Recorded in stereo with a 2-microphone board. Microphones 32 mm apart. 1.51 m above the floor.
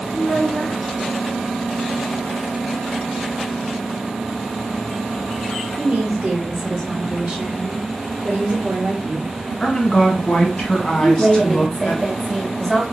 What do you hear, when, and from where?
0.1 s a child speaking: 35° left (ahead or behind), 0.8 m
5.8 s a woman speaking: 55° right (ahead or behind), 1.1 m
9.6 s a woman speaking: 35° left (ahead or behind), 1.2 m
11.0 s a woman speaking: 5° left (ahead or behind), 1.5 m